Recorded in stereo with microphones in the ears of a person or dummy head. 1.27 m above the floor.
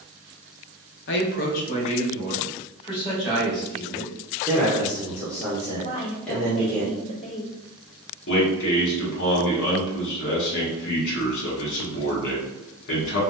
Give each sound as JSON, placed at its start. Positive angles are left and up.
{"t": 1.1, "sound": "a man speaking", "side_deg": 60, "distance_m": 0.7}
{"t": 4.5, "sound": "a man speaking", "side_deg": 5, "distance_m": 0.9}
{"t": 5.8, "sound": "a woman speaking", "side_deg": 25, "distance_m": 0.8}
{"t": 8.3, "sound": "a man speaking", "side_deg": 65, "distance_m": 1.6}